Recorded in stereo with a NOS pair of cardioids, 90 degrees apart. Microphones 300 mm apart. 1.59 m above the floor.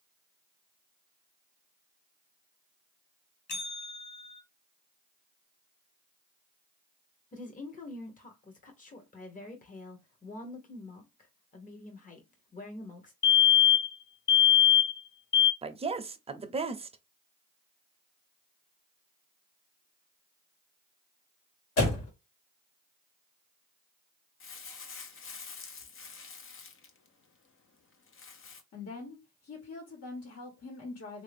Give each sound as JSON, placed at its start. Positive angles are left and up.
{"t": 3.5, "sound": "a bell", "azimuth_deg": 40, "distance_m": 1.9}
{"t": 7.3, "sound": "a woman speaking", "azimuth_deg": 30, "distance_m": 1.1}
{"t": 13.2, "sound": "a fire alarm", "azimuth_deg": 35, "distance_m": 1.8}
{"t": 15.6, "sound": "a woman speaking", "azimuth_deg": -20, "distance_m": 0.8}
{"t": 21.8, "sound": "a door slam", "azimuth_deg": 65, "distance_m": 1.5}
{"t": 24.4, "sound": "crumpling", "azimuth_deg": 45, "distance_m": 0.9}
{"t": 28.7, "sound": "a woman speaking", "azimuth_deg": 60, "distance_m": 1.5}